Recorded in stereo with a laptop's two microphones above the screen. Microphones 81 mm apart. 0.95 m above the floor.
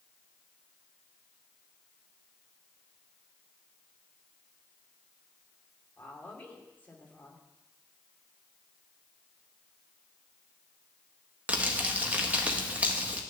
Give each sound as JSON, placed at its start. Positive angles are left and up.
{"t": 6.0, "sound": "a woman speaking", "side_deg": 20, "distance_m": 2.5}
{"t": 11.5, "sound": "crumpling", "side_deg": -20, "distance_m": 1.4}